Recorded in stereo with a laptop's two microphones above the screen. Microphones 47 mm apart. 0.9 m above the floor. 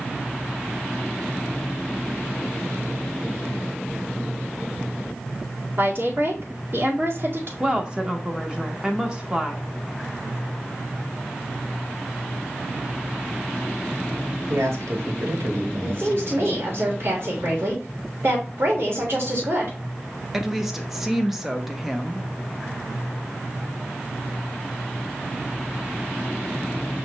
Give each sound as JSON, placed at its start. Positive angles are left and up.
{"t": 5.8, "sound": "a woman speaking", "side_deg": -50, "distance_m": 2.0}
{"t": 7.6, "sound": "a woman speaking", "side_deg": -20, "distance_m": 0.7}
{"t": 14.5, "sound": "a man speaking", "side_deg": -75, "distance_m": 1.5}
{"t": 15.8, "sound": "a woman speaking", "side_deg": -55, "distance_m": 2.0}
{"t": 20.3, "sound": "a woman speaking", "side_deg": -5, "distance_m": 0.9}